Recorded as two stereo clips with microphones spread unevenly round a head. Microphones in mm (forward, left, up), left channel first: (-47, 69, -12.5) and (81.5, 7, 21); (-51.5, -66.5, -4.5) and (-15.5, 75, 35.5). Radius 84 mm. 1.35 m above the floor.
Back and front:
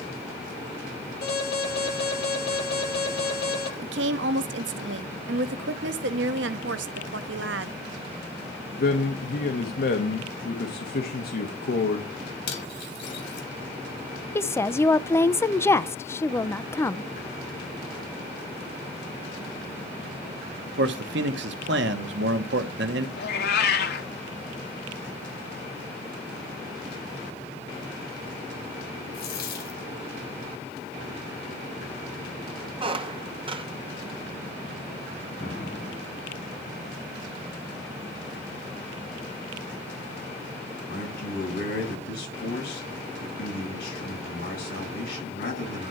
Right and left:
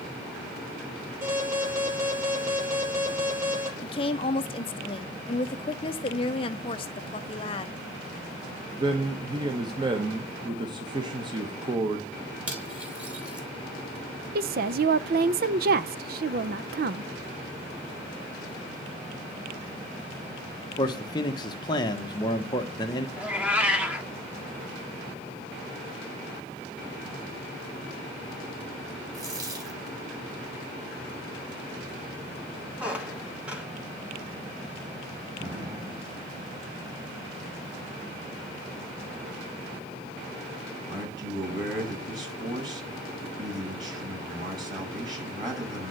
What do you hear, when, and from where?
1.2 s an alarm: 150° left, 8.5 m
3.8 s a woman speaking: 50° right, 0.7 m
8.8 s a man speaking: 135° left, 1.3 m
12.5 s cutlery clinking: 155° left, 3 m
14.3 s a woman speaking: 75° left, 0.6 m
20.8 s a man speaking: 40° right, 1.1 m
23.2 s a cat meowing: 150° left, 1.4 m
29.1 s a dropped coin: 135° left, 3.5 m
32.8 s a squeak: 5° left, 1.0 m
35.4 s an explosion: 140° left, 7 m
40.9 s a man speaking: 140° left, 8.5 m